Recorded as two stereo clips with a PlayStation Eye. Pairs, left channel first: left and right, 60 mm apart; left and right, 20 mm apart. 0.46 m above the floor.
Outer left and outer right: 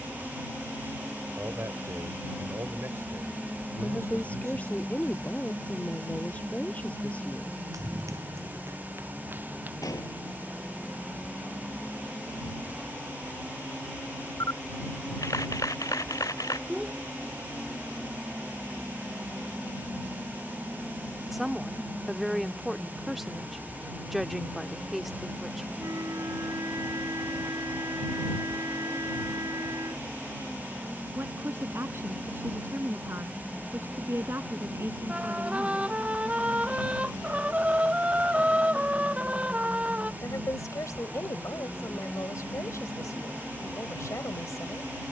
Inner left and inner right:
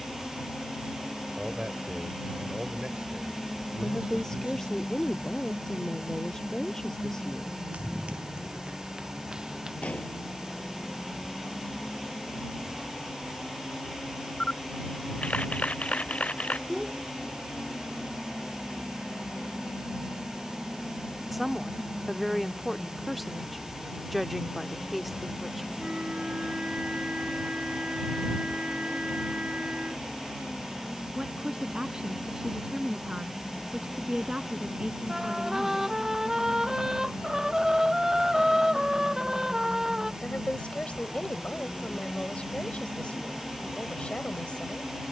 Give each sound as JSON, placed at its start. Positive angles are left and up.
{"t": 1.4, "sound": "a man speaking", "side_deg": -55}
{"t": 3.8, "sound": "a woman speaking", "side_deg": 25}
{"t": 7.7, "sound": "running footsteps", "side_deg": -75}
{"t": 9.8, "sound": "an explosion", "side_deg": 85}
{"t": 14.4, "sound": "a camera shutter", "side_deg": 75}
{"t": 16.7, "sound": "a child speaking", "side_deg": -15}
{"t": 21.3, "sound": "a woman speaking", "side_deg": -5}
{"t": 25.8, "sound": "a flute", "side_deg": -75}
{"t": 31.1, "sound": "a woman speaking", "side_deg": -45}
{"t": 35.1, "sound": "a trumpet", "side_deg": -20}
{"t": 40.2, "sound": "a woman speaking", "side_deg": 65}